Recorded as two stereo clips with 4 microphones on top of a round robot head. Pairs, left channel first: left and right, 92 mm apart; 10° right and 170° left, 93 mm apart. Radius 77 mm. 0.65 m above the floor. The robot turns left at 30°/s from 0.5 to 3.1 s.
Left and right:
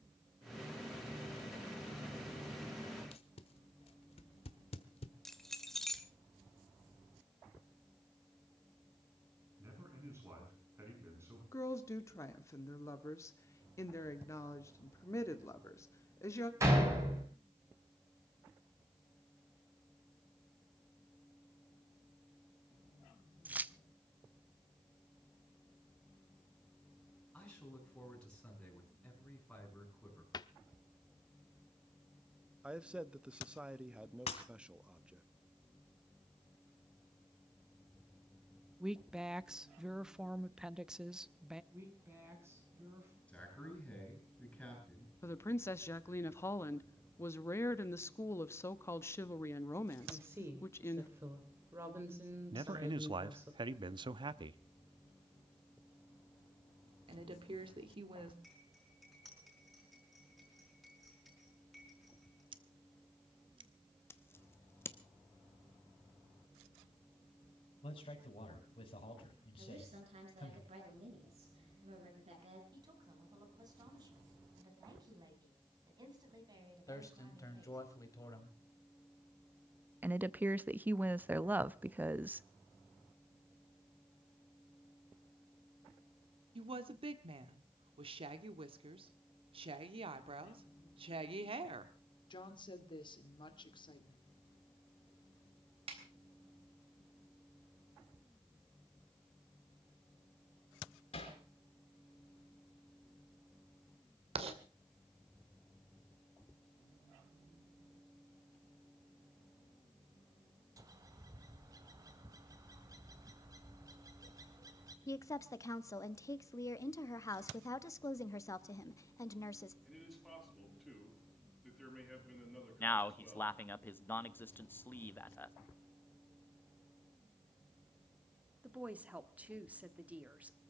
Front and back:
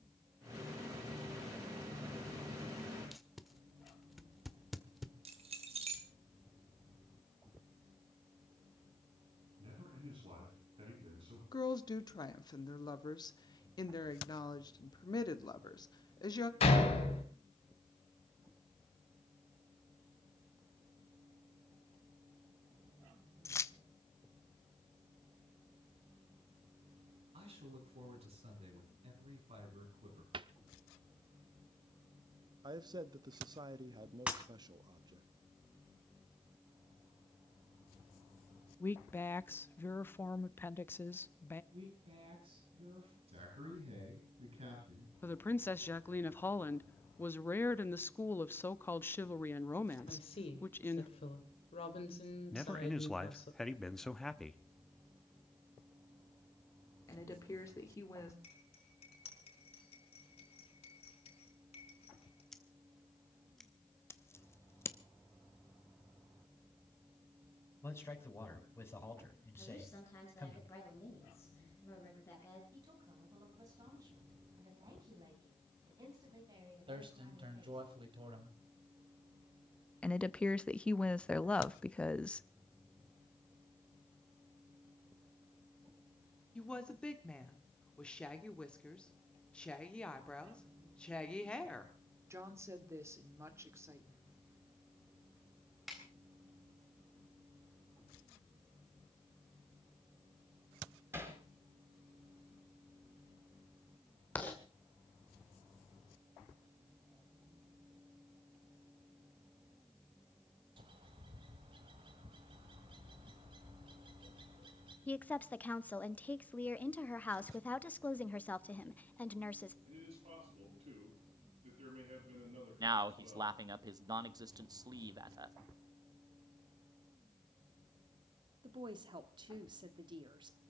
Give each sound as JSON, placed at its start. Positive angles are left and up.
{"t": 3.1, "sound": "tape being pulled", "azimuth_deg": 80, "distance_m": 1.3}
{"t": 5.2, "sound": "keys jangling", "azimuth_deg": 175, "distance_m": 1.8}
{"t": 9.6, "sound": "a man speaking", "azimuth_deg": -150, "distance_m": 7.5}
{"t": 11.5, "sound": "a woman speaking", "azimuth_deg": 30, "distance_m": 1.3}
{"t": 16.6, "sound": "a door slam", "azimuth_deg": -25, "distance_m": 3.5}
{"t": 23.4, "sound": "keys jangling", "azimuth_deg": -30, "distance_m": 0.5}
{"t": 27.3, "sound": "a man speaking", "azimuth_deg": 170, "distance_m": 6.0}
{"t": 30.3, "sound": "a cupboard door", "azimuth_deg": 135, "distance_m": 0.6}
{"t": 32.6, "sound": "a man speaking", "azimuth_deg": -165, "distance_m": 0.7}
{"t": 34.3, "sound": "breaking glass", "azimuth_deg": 95, "distance_m": 2.5}
{"t": 38.8, "sound": "a woman speaking", "azimuth_deg": -15, "distance_m": 0.6}
{"t": 41.7, "sound": "a woman speaking", "azimuth_deg": -150, "distance_m": 7.0}
{"t": 43.3, "sound": "a man speaking", "azimuth_deg": 170, "distance_m": 8.0}
{"t": 45.2, "sound": "a woman speaking", "azimuth_deg": 45, "distance_m": 0.9}
{"t": 50.1, "sound": "a woman speaking", "azimuth_deg": -25, "distance_m": 3.0}
{"t": 52.5, "sound": "a man speaking", "azimuth_deg": -95, "distance_m": 0.8}
{"t": 57.1, "sound": "a woman speaking", "azimuth_deg": -65, "distance_m": 2.5}
{"t": 58.4, "sound": "cutlery clinking", "azimuth_deg": 0, "distance_m": 5.0}
{"t": 62.5, "sound": "scissors", "azimuth_deg": -95, "distance_m": 1.1}
{"t": 64.1, "sound": "scissors", "azimuth_deg": 40, "distance_m": 1.1}
{"t": 67.8, "sound": "a man speaking", "azimuth_deg": 55, "distance_m": 5.0}
{"t": 69.6, "sound": "a woman speaking", "azimuth_deg": -75, "distance_m": 8.0}
{"t": 72.7, "sound": "a woman speaking", "azimuth_deg": -130, "distance_m": 6.0}
{"t": 76.9, "sound": "a man speaking", "azimuth_deg": 145, "distance_m": 4.0}
{"t": 80.0, "sound": "a woman speaking", "azimuth_deg": -65, "distance_m": 0.5}
{"t": 86.5, "sound": "a woman speaking", "azimuth_deg": -90, "distance_m": 1.5}
{"t": 92.3, "sound": "a woman speaking", "azimuth_deg": 115, "distance_m": 2.5}
{"t": 95.9, "sound": "a snare drum", "azimuth_deg": -100, "distance_m": 3.5}
{"t": 101.1, "sound": "hammering", "azimuth_deg": 105, "distance_m": 5.0}
{"t": 104.3, "sound": "writing", "azimuth_deg": -85, "distance_m": 2.0}
{"t": 110.8, "sound": "a bird", "azimuth_deg": -140, "distance_m": 1.6}
{"t": 115.1, "sound": "a woman speaking", "azimuth_deg": 55, "distance_m": 0.9}
{"t": 119.8, "sound": "a man speaking", "azimuth_deg": -175, "distance_m": 10.0}
{"t": 122.8, "sound": "a man speaking", "azimuth_deg": 150, "distance_m": 1.0}
{"t": 128.6, "sound": "a woman speaking", "azimuth_deg": -160, "distance_m": 1.6}